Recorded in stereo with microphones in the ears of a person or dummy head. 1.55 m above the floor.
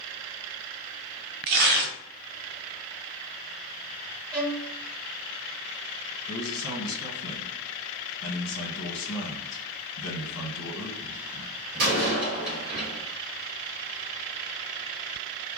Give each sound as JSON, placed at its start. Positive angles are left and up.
{"t": 1.5, "sound": "tearing paper", "side_deg": -50, "distance_m": 0.7}
{"t": 4.3, "sound": "a violin", "side_deg": -10, "distance_m": 1.7}
{"t": 6.3, "sound": "a man speaking", "side_deg": 85, "distance_m": 1.6}
{"t": 11.7, "sound": "a door slam", "side_deg": -50, "distance_m": 2.5}